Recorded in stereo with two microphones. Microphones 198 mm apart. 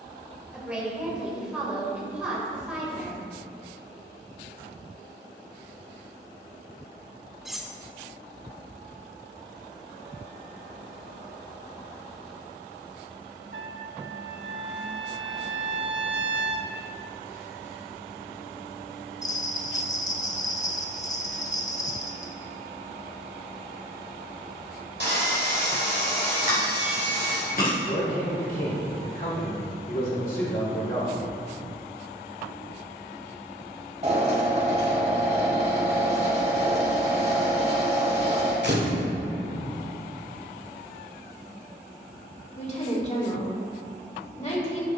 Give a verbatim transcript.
A great caretaker followed and paused beside her. Your name, king, company. It was in pursuit of your dog. Lieutenant General, nineteen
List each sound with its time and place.
0.5 s a woman speaking: 5° right (ahead or behind), 2.5 m
7.5 s cutlery clinking: centre (ahead or behind), 0.8 m
13.5 s a trumpet: 70° right (ahead or behind), 0.7 m
19.2 s a bell: 20° left (ahead or behind), 0.7 m
25.0 s sawing: 55° left (ahead or behind), 1.8 m
26.4 s chewing: 50° left (ahead or behind), 3 m
27.9 s a man speaking: 45° left (ahead or behind), 1.5 m
34.0 s a drill: 35° right (ahead or behind), 3 m
38.6 s a camera shutter: 60° right (ahead or behind), 1.3 m
42.6 s a woman speaking: 35° left (ahead or behind), 1.8 m